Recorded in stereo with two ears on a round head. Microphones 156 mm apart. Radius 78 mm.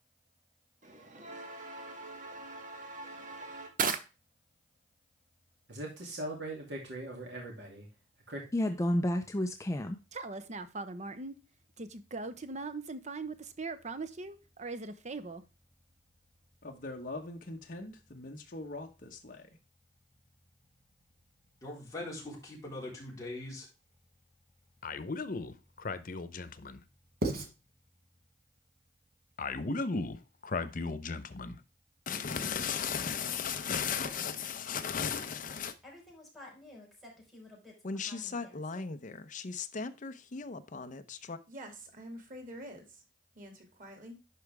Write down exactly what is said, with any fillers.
As if to celebrate a victory over everybody, a cricket... He had gone back to his camp. Tell us now, Father Martin. Did you go to the mountains and find what the spirit promised you? Or is it a fable? Of their love and content, the minstrel wrought this lay. Your Venice will keep another two days. I will, cried the old gentleman. I will, cried the old gentleman. Everything was bought new except a few little bits. When she sat lying there, she stamped her heel upon it, struck... Yes, I am afraid there is, he answered quietly.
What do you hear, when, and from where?
0.8 s a bell: 45° right (ahead or behind), 1.5 m
3.8 s crushing: 50° right (ahead or behind), 0.9 m
5.7 s a man speaking: 70° right (ahead or behind), 2.5 m
8.5 s a woman speaking: 15° left (ahead or behind), 0.6 m
10.1 s a woman speaking: 40° right (ahead or behind), 0.8 m
16.6 s a man speaking: 50° left (ahead or behind), 1.3 m
21.6 s a man speaking: 20° left (ahead or behind), 3.5 m
24.8 s a man speaking: 50° left (ahead or behind), 0.8 m
27.2 s writing: 60° right (ahead or behind), 1.7 m
29.4 s a man speaking: 50° left (ahead or behind), 0.8 m
32.1 s crumpling: 50° left (ahead or behind), 0.7 m
35.8 s a woman speaking: centre (ahead or behind), 4.5 m
37.8 s a woman speaking: 45° left (ahead or behind), 0.8 m
41.5 s a woman speaking: 45° right (ahead or behind), 2.5 m